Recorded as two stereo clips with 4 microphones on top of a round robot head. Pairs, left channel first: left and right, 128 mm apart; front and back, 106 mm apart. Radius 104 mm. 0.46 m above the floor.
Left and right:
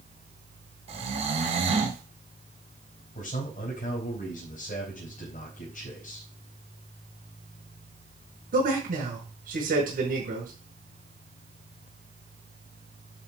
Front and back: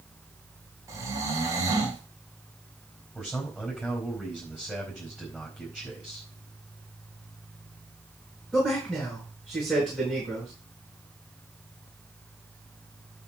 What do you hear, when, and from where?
0.9 s snoring: 120° right, 2.5 m
3.1 s a man speaking: 85° left, 4 m
8.5 s a man speaking: 85° right, 5.5 m